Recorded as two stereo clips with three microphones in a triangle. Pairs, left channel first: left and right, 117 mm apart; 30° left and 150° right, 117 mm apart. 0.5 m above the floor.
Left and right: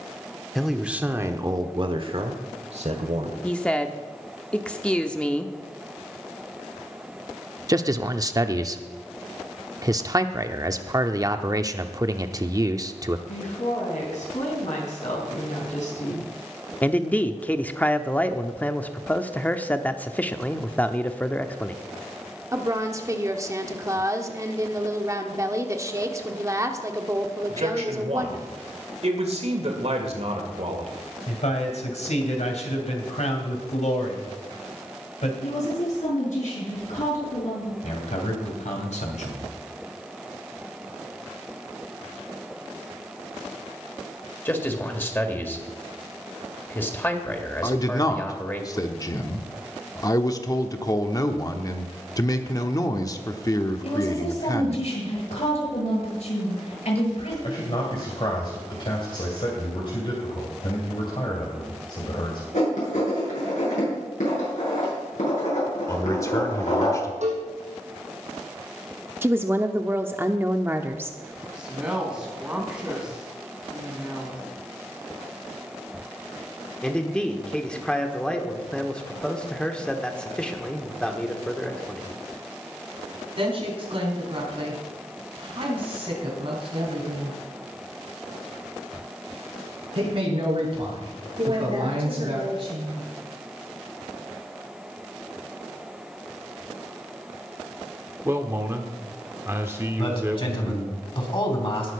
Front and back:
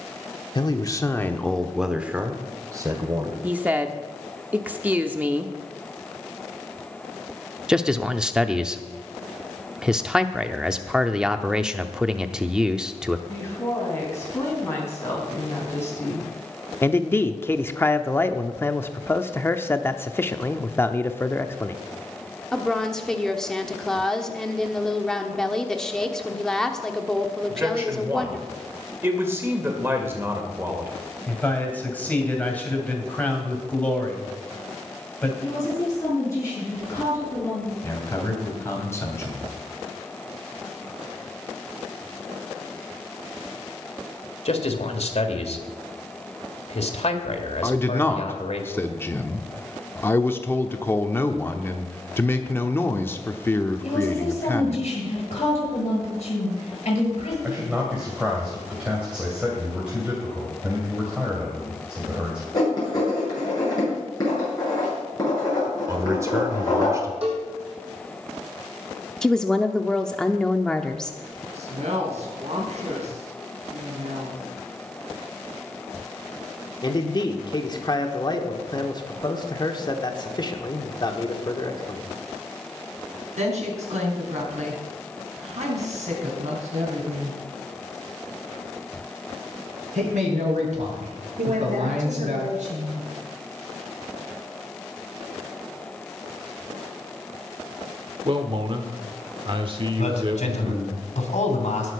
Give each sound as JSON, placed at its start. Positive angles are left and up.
{"t": 0.6, "sound": "a man speaking", "azimuth_deg": 0, "distance_m": 1.0}
{"t": 3.4, "sound": "a woman speaking", "azimuth_deg": 155, "distance_m": 0.9}
{"t": 7.7, "sound": "a man speaking", "azimuth_deg": -70, "distance_m": 0.7}
{"t": 13.3, "sound": "a woman speaking", "azimuth_deg": 100, "distance_m": 4.5}
{"t": 16.8, "sound": "a man speaking", "azimuth_deg": 40, "distance_m": 0.6}
{"t": 22.5, "sound": "a woman speaking", "azimuth_deg": -50, "distance_m": 1.2}
{"t": 27.5, "sound": "a man speaking", "azimuth_deg": -80, "distance_m": 2.0}
{"t": 31.3, "sound": "a man speaking", "azimuth_deg": 105, "distance_m": 2.5}
{"t": 35.4, "sound": "a woman speaking", "azimuth_deg": 95, "distance_m": 8.0}
{"t": 37.8, "sound": "a man speaking", "azimuth_deg": 95, "distance_m": 3.0}
{"t": 44.5, "sound": "a man speaking", "azimuth_deg": 20, "distance_m": 1.7}
{"t": 47.6, "sound": "a man speaking", "azimuth_deg": 80, "distance_m": 1.0}
{"t": 53.8, "sound": "a woman speaking", "azimuth_deg": 65, "distance_m": 7.5}
{"t": 57.4, "sound": "a man speaking", "azimuth_deg": 130, "distance_m": 2.5}
{"t": 62.5, "sound": "writing", "azimuth_deg": 85, "distance_m": 8.0}
{"t": 65.9, "sound": "a man speaking", "azimuth_deg": 150, "distance_m": 1.2}
{"t": 67.2, "sound": "a cowbell", "azimuth_deg": -115, "distance_m": 4.5}
{"t": 69.2, "sound": "a woman speaking", "azimuth_deg": -45, "distance_m": 0.7}
{"t": 71.5, "sound": "a woman speaking", "azimuth_deg": -170, "distance_m": 4.5}
{"t": 76.8, "sound": "a man speaking", "azimuth_deg": 10, "distance_m": 1.4}
{"t": 83.4, "sound": "a woman speaking", "azimuth_deg": -135, "distance_m": 4.5}
{"t": 90.0, "sound": "a man speaking", "azimuth_deg": -135, "distance_m": 6.0}
{"t": 91.4, "sound": "a woman speaking", "azimuth_deg": -135, "distance_m": 7.5}
{"t": 98.2, "sound": "a man speaking", "azimuth_deg": -150, "distance_m": 1.5}
{"t": 100.0, "sound": "a man speaking", "azimuth_deg": 45, "distance_m": 3.0}